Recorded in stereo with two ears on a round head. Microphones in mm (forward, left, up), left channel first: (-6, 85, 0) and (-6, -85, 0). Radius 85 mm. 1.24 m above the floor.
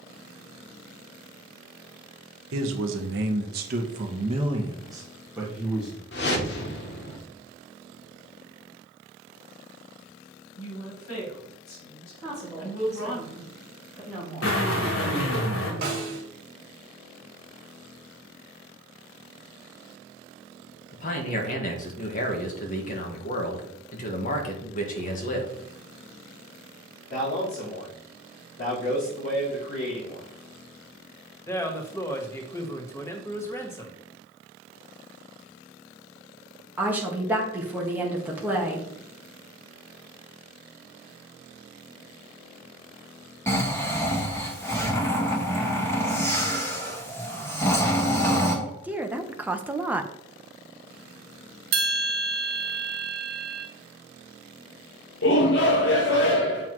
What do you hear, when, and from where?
2.5 s a man speaking: 80° right, 1.1 m; by 6.0 s centre (ahead or behind), 1.6 m
6.1 s a whoosh: 65° left (ahead or behind), 1.6 m
10.6 s a woman speaking: 90° left, 3 m
12.2 s a woman speaking: 10° left (ahead or behind), 4 m
14.4 s a drill: 80° left, 2.5 m
15.8 s a snare drum: 50° right (ahead or behind), 2.5 m
20.9 s a man speaking: 45° left (ahead or behind), 1.7 m
27.1 s a man speaking: 40° left (ahead or behind), 4 m
31.5 s a man speaking: 15° left (ahead or behind), 1.4 m
36.8 s a woman speaking: 10° right (ahead or behind), 1.4 m
43.5 s snoring: 10° left (ahead or behind), 1.2 m
48.6 s a woman speaking: 10° right (ahead or behind), 0.7 m
51.7 s a bell: 50° right (ahead or behind), 1.0 m
55.2 s a shout: 60° left (ahead or behind), 0.6 m